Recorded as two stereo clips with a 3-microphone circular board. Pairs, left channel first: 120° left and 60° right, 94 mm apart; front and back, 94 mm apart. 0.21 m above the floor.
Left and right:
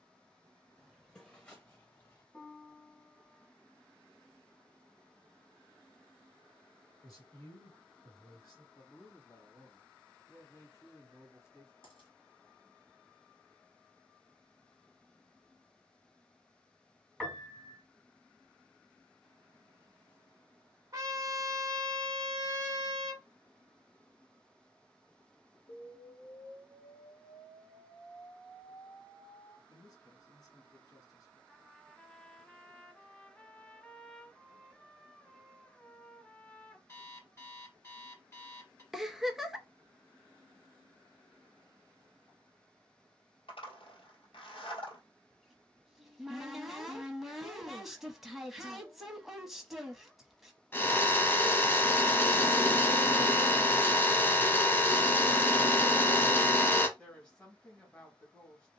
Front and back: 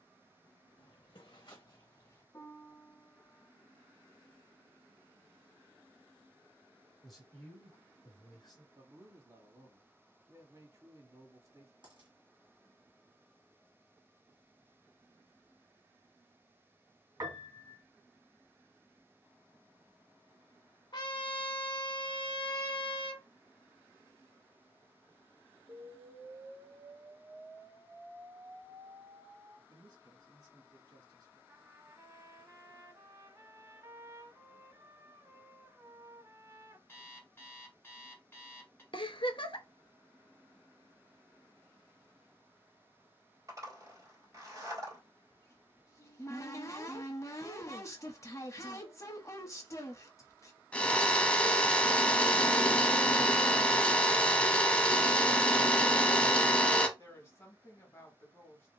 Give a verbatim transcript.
Conseguiu. Sentaduras lá, ó. Very true and noble statement. In this case, let's not get justice for it. Stifthalter. Heizung und Stift. There is something about the ghost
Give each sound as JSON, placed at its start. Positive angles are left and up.
{"t": 0.8, "sound": "footsteps", "azimuth_deg": 25, "distance_m": 1.0}
{"t": 2.3, "sound": "a piano", "azimuth_deg": 45, "distance_m": 0.9}
{"t": 7.0, "sound": "a man speaking", "azimuth_deg": 90, "distance_m": 2.0}
{"t": 8.8, "sound": "a man speaking", "azimuth_deg": 155, "distance_m": 1.2}
{"t": 11.8, "sound": "a dropped coin", "azimuth_deg": 145, "distance_m": 1.7}
{"t": 17.2, "sound": "a piano", "azimuth_deg": -155, "distance_m": 2.0}
{"t": 20.9, "sound": "a trumpet", "azimuth_deg": -15, "distance_m": 1.2}
{"t": 25.7, "sound": "an explosion", "azimuth_deg": 145, "distance_m": 1.3}
{"t": 29.7, "sound": "a man speaking", "azimuth_deg": 150, "distance_m": 1.9}
{"t": 31.5, "sound": "a trumpet", "azimuth_deg": -165, "distance_m": 0.6}
{"t": 36.9, "sound": "an alarm clock", "azimuth_deg": 65, "distance_m": 1.6}
{"t": 38.9, "sound": "a giggle", "azimuth_deg": 25, "distance_m": 0.5}
{"t": 43.5, "sound": "a zipper", "azimuth_deg": 130, "distance_m": 1.6}
{"t": 45.3, "sound": "a cupboard door", "azimuth_deg": 25, "distance_m": 0.8}
{"t": 50.7, "sound": "a drill", "azimuth_deg": 70, "distance_m": 0.8}
{"t": 57.0, "sound": "a woman speaking", "azimuth_deg": 45, "distance_m": 1.8}